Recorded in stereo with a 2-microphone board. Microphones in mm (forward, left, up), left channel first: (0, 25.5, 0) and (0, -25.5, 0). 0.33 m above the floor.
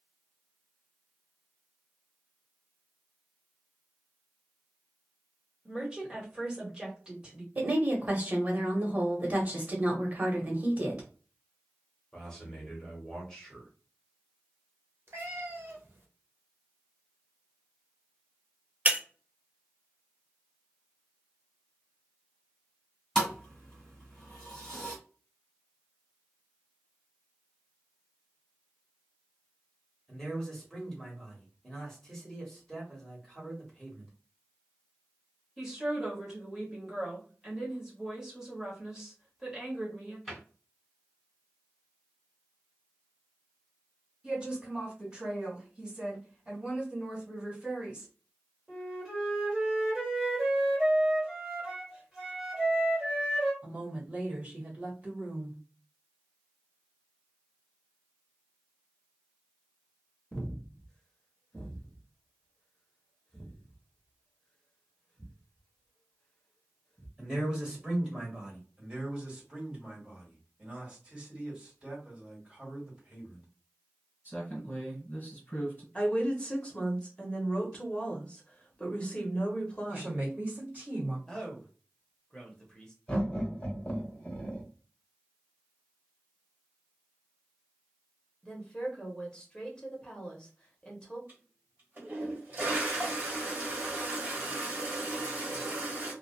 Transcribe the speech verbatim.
It may be a question whether, on the whole, the Duchess did not work harder than he did. And there was a spring to my body, an elasticity of step as I covered the pavement. He strode over to the weeping girl, and in his voice was a roughness that angered me. He had just come off the trail, he said, at one of the North River ferries. A moment later, she had left the room. And there was a spring to my body. And there was a spring to my body, an elasticity of step as I covered the pavement. Secondly, this is proved... I waited six months and then wrote to Wallace, but received no reply. You shall make me some tea, Mom. Oh, groaned the priest. Then Ferko went straight to the palace and told...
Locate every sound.
5.7 s a woman speaking: 15° right (ahead or behind), 1.4 m
7.5 s a woman speaking: 35° right (ahead or behind), 1.0 m
12.1 s a man speaking: 10° left (ahead or behind), 1.3 m
15.1 s a cat meowing: 60° right (ahead or behind), 0.9 m
18.9 s breaking glass: 35° right (ahead or behind), 0.7 m
23.1 s a thud: 15° left (ahead or behind), 1.3 m
30.1 s a man speaking: 10° left (ahead or behind), 1.3 m
35.6 s a woman speaking: 10° right (ahead or behind), 1.2 m
40.3 s a cupboard door: centre (ahead or behind), 1.5 m
44.2 s a woman speaking: 20° right (ahead or behind), 1.9 m
48.7 s a flute: 10° right (ahead or behind), 1.7 m
53.6 s a woman speaking: 25° right (ahead or behind), 1.4 m
60.3 s breathing: 20° left (ahead or behind), 0.6 m
67.2 s a man speaking: 15° right (ahead or behind), 1.5 m
68.8 s a man speaking: 15° right (ahead or behind), 1.7 m
74.2 s a man speaking: 35° left (ahead or behind), 1.7 m
76.0 s a woman speaking: 25° left (ahead or behind), 0.9 m
79.9 s a woman speaking: 30° right (ahead or behind), 1.4 m
81.3 s a man speaking: 15° left (ahead or behind), 0.8 m
83.1 s laughter: 15° left (ahead or behind), 1.4 m
88.4 s a woman speaking: 20° left (ahead or behind), 0.9 m
91.3 s a toilet flushing: 40° right (ahead or behind), 1.2 m